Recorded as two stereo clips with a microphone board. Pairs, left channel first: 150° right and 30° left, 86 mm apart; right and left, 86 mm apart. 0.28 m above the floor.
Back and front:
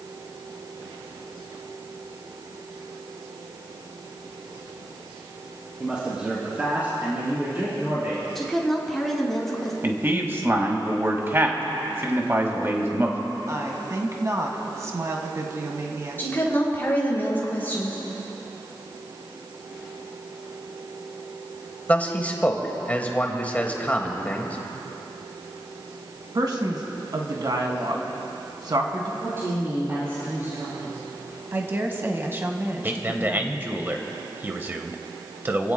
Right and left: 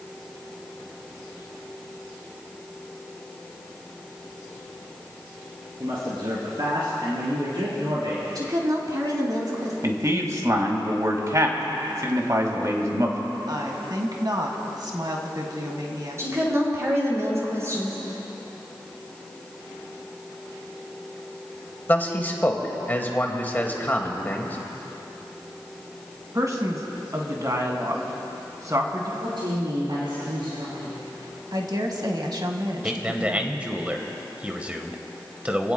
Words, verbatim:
You must observe the fast and neither drink nor bake. You could not carry the milk with. In thieves' slang, the word cat signifies a lady's muff. I think not, smiled the bibliomaniac. She could not parry the mills question. Thus he spoke, as one who says common things. Persons of the dialogue. Socrates. What do you mean by I dare say I shall manage. Take them to any jeweler, he resumed, to the one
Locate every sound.
5.8 s a man speaking: 110° left, 2.5 m; by 8.2 s 85° left, 4 m
8.3 s a woman speaking: 125° left, 3 m
9.8 s a man speaking: 75° left, 1.9 m
13.5 s a woman speaking: 75° left, 2 m
16.2 s a woman speaking: 145° left, 5 m
21.9 s a man speaking: 110° right, 1.4 m
26.4 s a man speaking: 50° left, 2 m
29.2 s a woman speaking: 90° left, 4.5 m
31.5 s a woman speaking: 85° left, 1.6 m
32.8 s a man speaking: 45° left, 1.1 m